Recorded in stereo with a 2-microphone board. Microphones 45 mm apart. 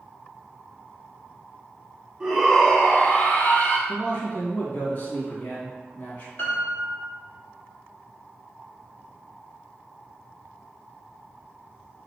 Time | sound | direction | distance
2.2 | a shout | 10° right (ahead or behind) | 1.0 m
3.9 | a man speaking | 35° left (ahead or behind) | 1.5 m
6.4 | a piano | 60° left (ahead or behind) | 1.5 m